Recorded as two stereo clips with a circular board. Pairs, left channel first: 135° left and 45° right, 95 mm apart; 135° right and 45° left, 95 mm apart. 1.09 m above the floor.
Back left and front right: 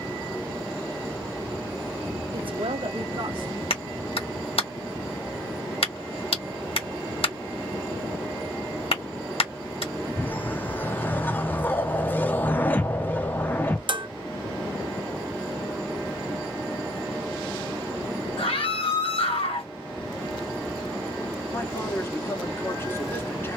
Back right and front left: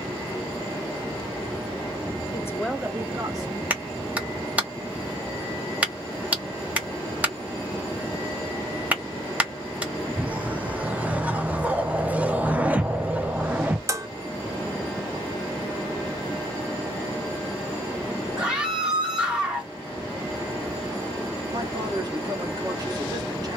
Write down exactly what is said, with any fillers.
It's well that we've got some my father has become unconscious of this.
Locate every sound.
2.3 s a woman speaking: 90° right, 0.6 m; by 3.6 s 5° right, 1.5 m
3.7 s a clap: 120° left, 1.4 m
10.2 s a whoosh: 95° left, 0.6 m
13.9 s dishes clattering: 15° right, 0.6 m
18.4 s a scream: 125° left, 1.2 m
21.5 s a man speaking: 75° left, 1.1 m